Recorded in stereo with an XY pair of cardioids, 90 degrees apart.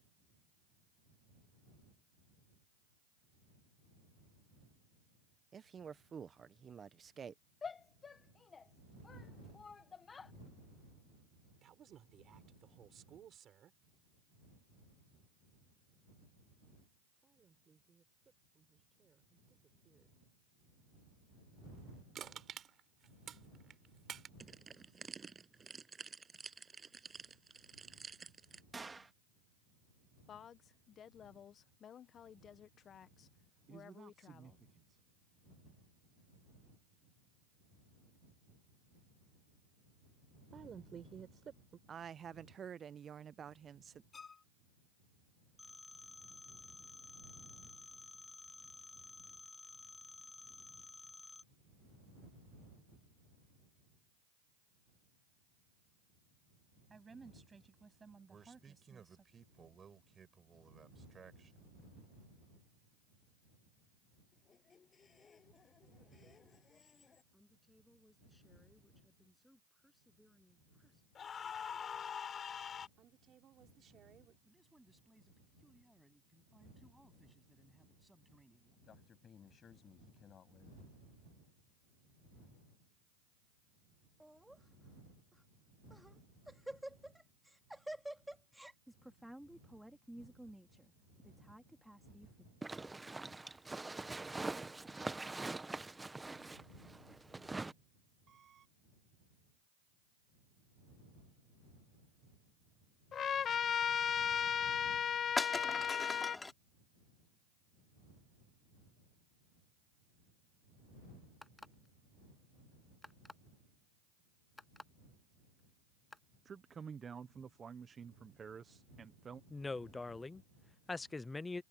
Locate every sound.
5.5 s a man speaking: 45° right
7.6 s a shout: 40° left
11.6 s a woman speaking: 65° right
17.2 s a woman speaking: 40° right
22.1 s crushing: 65° right
24.4 s crushing: 35° right
28.7 s a gunshot: 25° right
30.3 s a woman speaking: 65° left
33.7 s a man speaking: 55° right
40.5 s a woman speaking: 55° right
41.9 s a woman speaking: 55° right
44.1 s a violin: 40° left
45.6 s a phone ringing: 20° left
56.9 s a woman speaking: 30° right
58.3 s a man speaking: 45° right
64.3 s a squeak: 45° left
67.3 s a woman speaking: 10° left
71.2 s a scream: 60° left
73.0 s a woman speaking: 65° right
74.4 s a man speaking: 5° right
78.9 s a man speaking: 60° left
84.2 s laughter: 5° right
88.9 s a woman speaking: straight ahead
92.6 s a zipper: 15° right
98.3 s a squeak: 65° right
103.1 s a trumpet: 65° left
105.4 s breaking glass: 25° left
111.4 s an alarm clock: 15° left
116.5 s a man speaking: 45° right
119.5 s a woman speaking: 25° left